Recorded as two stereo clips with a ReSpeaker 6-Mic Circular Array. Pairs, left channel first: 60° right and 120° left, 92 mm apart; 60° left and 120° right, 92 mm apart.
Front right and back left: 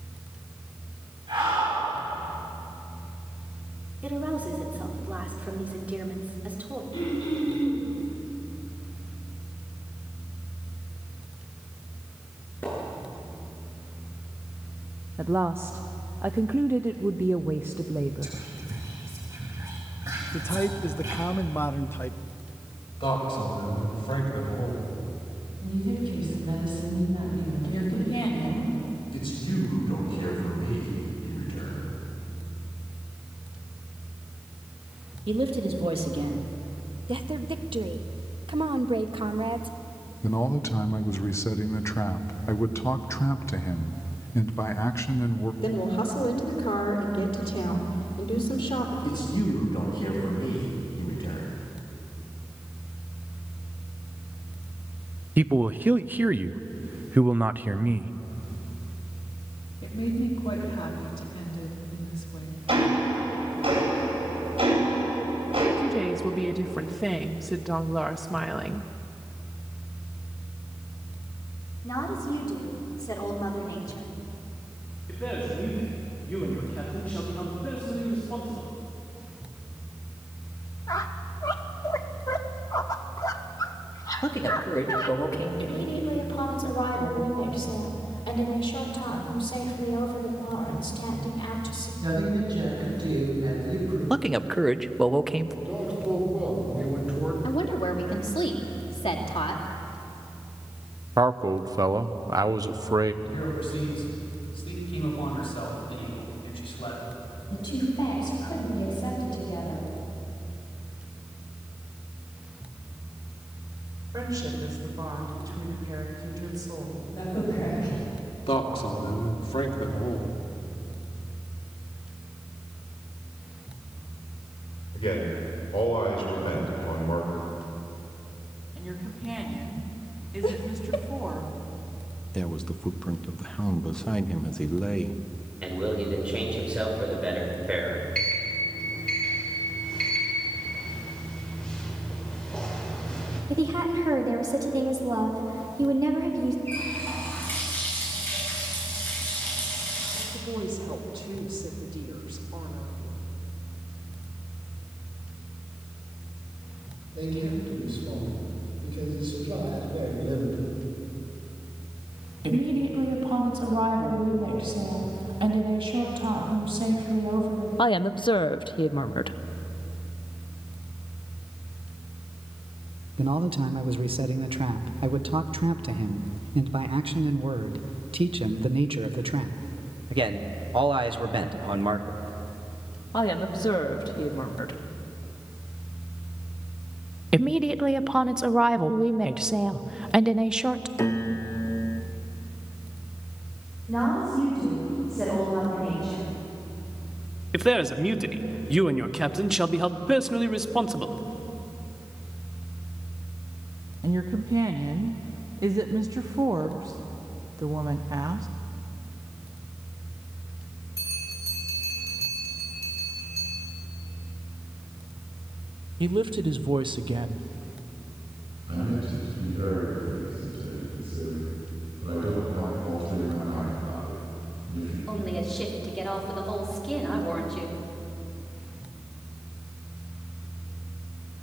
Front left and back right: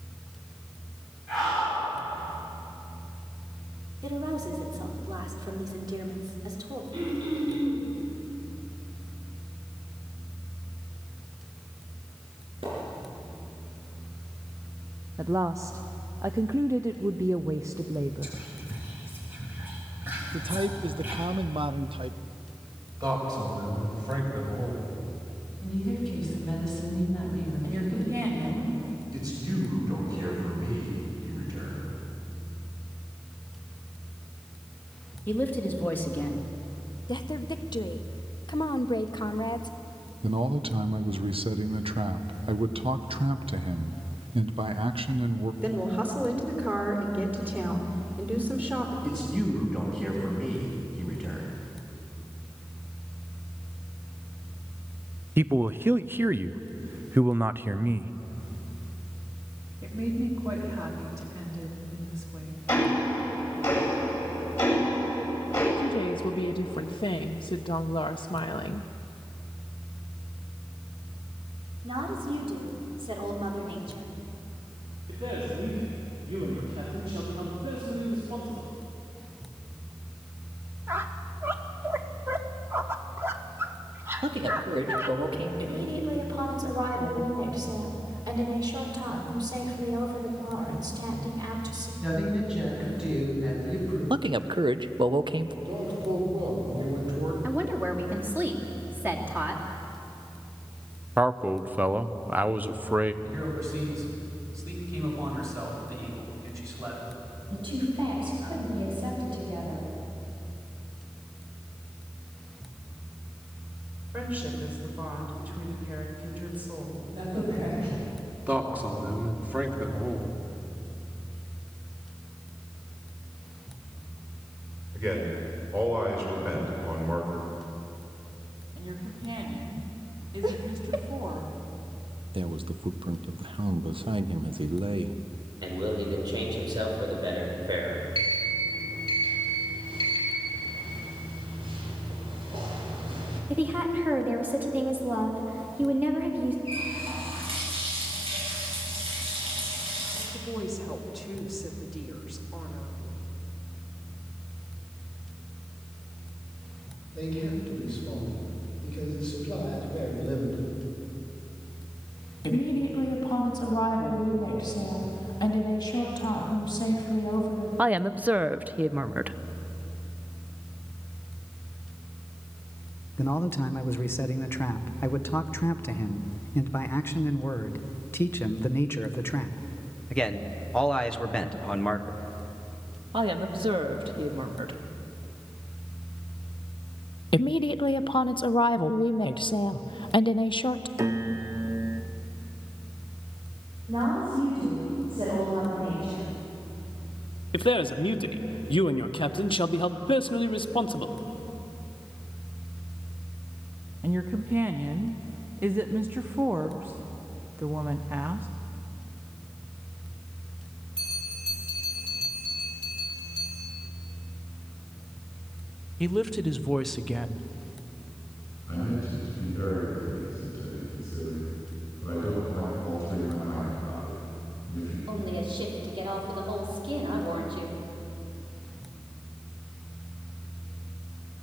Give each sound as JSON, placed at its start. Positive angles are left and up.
{"t": 1.3, "sound": "a scream", "azimuth_deg": 150, "distance_m": 10.0}
{"t": 4.0, "sound": "a woman speaking", "azimuth_deg": -170, "distance_m": 3.5}
{"t": 6.9, "sound": "throat clearing", "azimuth_deg": -90, "distance_m": 6.5}
{"t": 12.6, "sound": "a splash", "azimuth_deg": -130, "distance_m": 8.5}
{"t": 15.2, "sound": "a woman speaking", "azimuth_deg": -175, "distance_m": 0.6}
{"t": 18.2, "sound": "whispering", "azimuth_deg": 170, "distance_m": 2.5}
{"t": 20.3, "sound": "a man speaking", "azimuth_deg": -125, "distance_m": 0.7}
{"t": 23.0, "sound": "a man speaking", "azimuth_deg": -75, "distance_m": 6.5}
{"t": 25.6, "sound": "a woman speaking", "azimuth_deg": 145, "distance_m": 8.0}
{"t": 27.6, "sound": "a woman speaking", "azimuth_deg": -70, "distance_m": 3.5}
{"t": 29.1, "sound": "a man speaking", "azimuth_deg": -75, "distance_m": 6.5}
{"t": 35.3, "sound": "a man speaking", "azimuth_deg": 130, "distance_m": 2.5}
{"t": 37.1, "sound": "a woman speaking", "azimuth_deg": 95, "distance_m": 1.1}
{"t": 40.2, "sound": "a man speaking", "azimuth_deg": -120, "distance_m": 1.1}
{"t": 45.6, "sound": "a woman speaking", "azimuth_deg": -50, "distance_m": 3.5}
{"t": 49.0, "sound": "a man speaking", "azimuth_deg": -40, "distance_m": 3.0}
{"t": 55.4, "sound": "a man speaking", "azimuth_deg": 180, "distance_m": 0.5}
{"t": 59.8, "sound": "a woman speaking", "azimuth_deg": -65, "distance_m": 4.0}
{"t": 62.7, "sound": "ticking", "azimuth_deg": 125, "distance_m": 8.5}
{"t": 65.8, "sound": "a woman speaking", "azimuth_deg": 30, "distance_m": 0.7}
{"t": 71.8, "sound": "a woman speaking", "azimuth_deg": -105, "distance_m": 3.5}
{"t": 75.1, "sound": "a man speaking", "azimuth_deg": -130, "distance_m": 3.5}
{"t": 80.9, "sound": "a squeak", "azimuth_deg": -75, "distance_m": 1.1}
{"t": 84.2, "sound": "a man speaking", "azimuth_deg": -115, "distance_m": 2.5}
{"t": 85.6, "sound": "a woman speaking", "azimuth_deg": -80, "distance_m": 5.0}
{"t": 92.0, "sound": "a woman speaking", "azimuth_deg": 155, "distance_m": 9.5}
{"t": 94.1, "sound": "a man speaking", "azimuth_deg": -155, "distance_m": 0.8}
{"t": 95.7, "sound": "a man speaking", "azimuth_deg": -160, "distance_m": 5.5}
{"t": 97.4, "sound": "a woman speaking", "azimuth_deg": -55, "distance_m": 3.0}
{"t": 101.2, "sound": "a man speaking", "azimuth_deg": 165, "distance_m": 0.8}
{"t": 103.2, "sound": "a man speaking", "azimuth_deg": -65, "distance_m": 7.0}
{"t": 107.5, "sound": "a woman speaking", "azimuth_deg": -95, "distance_m": 8.0}
{"t": 114.1, "sound": "a woman speaking", "azimuth_deg": 165, "distance_m": 4.5}
{"t": 117.1, "sound": "a crack", "azimuth_deg": -100, "distance_m": 7.5}
{"t": 118.5, "sound": "a man speaking", "azimuth_deg": -50, "distance_m": 2.5}
{"t": 124.9, "sound": "a man speaking", "azimuth_deg": -60, "distance_m": 6.0}
{"t": 128.8, "sound": "a woman speaking", "azimuth_deg": -155, "distance_m": 3.0}
{"t": 130.4, "sound": "laughter", "azimuth_deg": -80, "distance_m": 1.0}
{"t": 132.3, "sound": "a man speaking", "azimuth_deg": -140, "distance_m": 0.8}
{"t": 135.6, "sound": "a man speaking", "azimuth_deg": -160, "distance_m": 5.0}
{"t": 138.2, "sound": "a sliding door", "azimuth_deg": -140, "distance_m": 4.0}
{"t": 143.5, "sound": "a woman speaking", "azimuth_deg": 165, "distance_m": 3.0}
{"t": 146.7, "sound": "a running tap", "azimuth_deg": -130, "distance_m": 6.5}
{"t": 150.3, "sound": "a woman speaking", "azimuth_deg": 150, "distance_m": 3.0}
{"t": 157.2, "sound": "a man speaking", "azimuth_deg": 140, "distance_m": 7.0}
{"t": 162.4, "sound": "a woman speaking", "azimuth_deg": 100, "distance_m": 2.5}
{"t": 167.8, "sound": "a woman speaking", "azimuth_deg": -50, "distance_m": 0.5}
{"t": 173.2, "sound": "a man speaking", "azimuth_deg": 125, "distance_m": 1.0}
{"t": 180.1, "sound": "a man speaking", "azimuth_deg": 140, "distance_m": 1.1}
{"t": 183.1, "sound": "a woman speaking", "azimuth_deg": -100, "distance_m": 1.6}
{"t": 187.3, "sound": "a woman speaking", "azimuth_deg": 40, "distance_m": 0.6}
{"t": 191.0, "sound": "a piano", "azimuth_deg": -95, "distance_m": 1.1}
{"t": 193.9, "sound": "a woman speaking", "azimuth_deg": -145, "distance_m": 5.5}
{"t": 197.5, "sound": "a man speaking", "azimuth_deg": 35, "distance_m": 0.9}
{"t": 204.0, "sound": "a woman speaking", "azimuth_deg": 170, "distance_m": 0.6}
{"t": 211.0, "sound": "a bell", "azimuth_deg": -110, "distance_m": 4.0}
{"t": 216.0, "sound": "a man speaking", "azimuth_deg": 145, "distance_m": 0.8}
{"t": 218.7, "sound": "a man speaking", "azimuth_deg": 115, "distance_m": 6.5}
{"t": 225.1, "sound": "a woman speaking", "azimuth_deg": -145, "distance_m": 4.5}